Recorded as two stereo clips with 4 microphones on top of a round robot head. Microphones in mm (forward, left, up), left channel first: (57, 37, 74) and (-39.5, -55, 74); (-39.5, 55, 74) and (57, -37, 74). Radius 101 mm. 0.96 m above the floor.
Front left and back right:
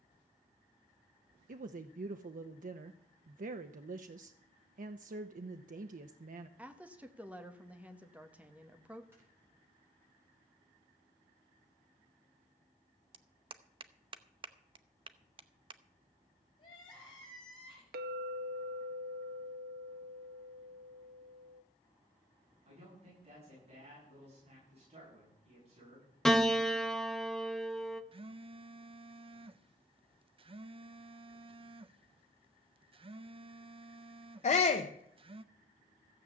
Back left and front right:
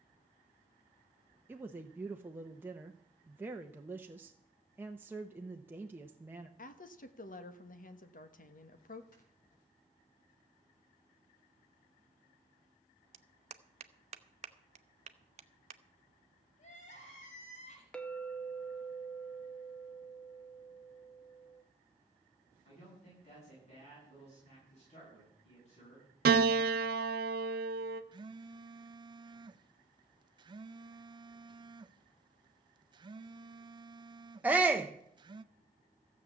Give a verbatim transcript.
It was a beautiful little dinner, very delicious, and served in the daintiest manner. Athos took the letter from the hands of D'Artagnan, approached I don't think that's a bad little snack to start with, he observed. Hey!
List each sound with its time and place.
1.5 s a woman speaking: 120° right, 0.7 m
6.6 s a woman speaking: 145° left, 1.2 m
9.1 s snoring: 150° left, 5 m
13.1 s a clap: 85° right, 0.8 m
16.6 s crying: 105° left, 5 m
17.9 s a clink: 140° right, 0.7 m
22.6 s a man speaking: 175° left, 9 m
26.2 s a piano: 45° right, 0.5 m
28.1 s a phone buzzing: 95° right, 0.7 m
34.4 s a shout: 35° left, 0.9 m